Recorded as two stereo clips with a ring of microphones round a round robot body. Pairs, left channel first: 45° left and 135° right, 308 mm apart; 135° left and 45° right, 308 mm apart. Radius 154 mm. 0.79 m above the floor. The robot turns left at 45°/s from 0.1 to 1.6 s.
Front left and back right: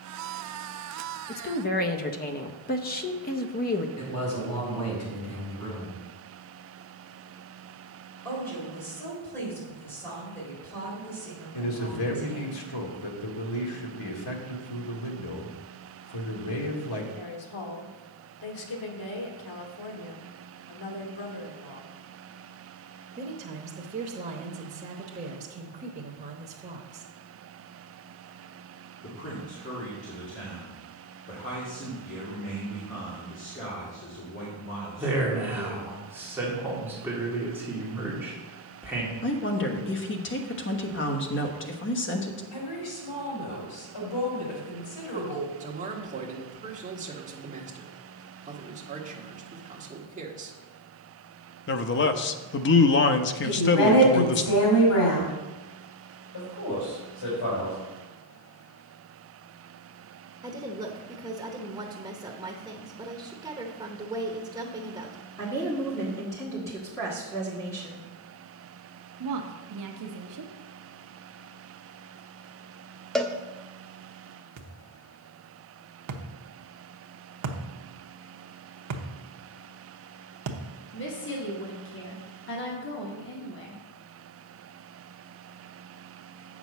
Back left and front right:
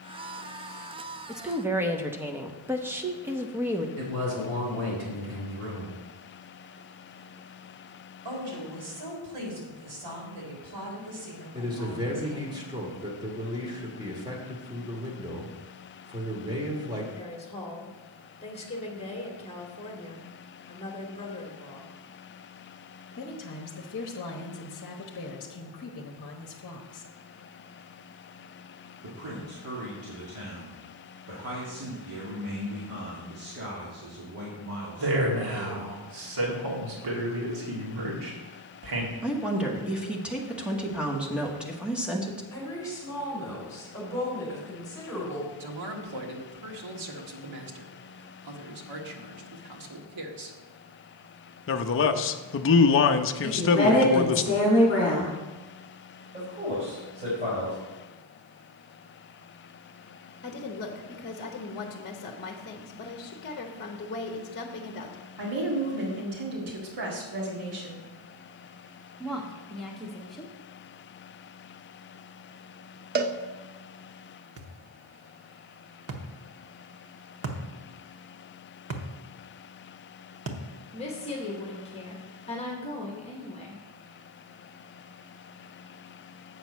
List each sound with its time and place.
1.3 s a woman speaking: 45° left, 0.7 m; by 3.9 s 30° left, 0.7 m
4.0 s a man speaking: 5° left, 4.5 m
8.2 s a woman speaking: 40° right, 4 m
11.5 s a man speaking: 30° left, 1.9 m
17.1 s a woman speaking: 65° left, 1.8 m
23.2 s a woman speaking: 170° left, 0.9 m
29.0 s a man speaking: 5° right, 2 m
35.0 s a man speaking: 50° right, 1.8 m
39.2 s a woman speaking: 40° left, 1.1 m
42.5 s a woman speaking: 55° left, 4 m
45.6 s a man speaking: 65° right, 1.5 m
51.7 s a man speaking: 95° left, 0.6 m
53.4 s a woman speaking: 70° left, 2.5 m
56.3 s a man speaking: 20° left, 5 m
60.4 s a woman speaking: 155° left, 1.0 m
65.4 s a woman speaking: 35° right, 1.6 m
69.2 s a woman speaking: 135° right, 1.0 m
73.2 s a cowbell: 40° right, 0.6 m
74.6 s a thud: 95° right, 0.9 m
80.9 s a woman speaking: 75° left, 1.2 m